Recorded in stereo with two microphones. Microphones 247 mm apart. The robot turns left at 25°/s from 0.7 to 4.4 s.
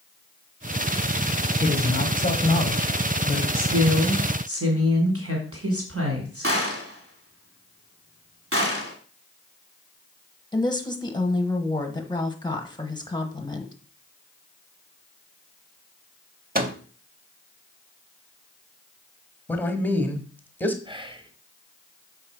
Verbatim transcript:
It is not self-knowledge, but still Simeon kept his place. And this was the only reward that Ralph got for his compliment. What I mean is...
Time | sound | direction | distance
1.6 | a man speaking | 70° left | 1.3 m
3.5 | a woman speaking | 55° right (ahead or behind) | 2 m
6.4 | a gunshot | 60° right (ahead or behind) | 2 m
10.5 | a woman speaking | 15° left (ahead or behind) | 1.1 m
16.6 | a microwave | 35° right (ahead or behind) | 0.9 m
19.5 | a man speaking | 5° left (ahead or behind) | 1.1 m
20.9 | whispering | 20° right (ahead or behind) | 1.0 m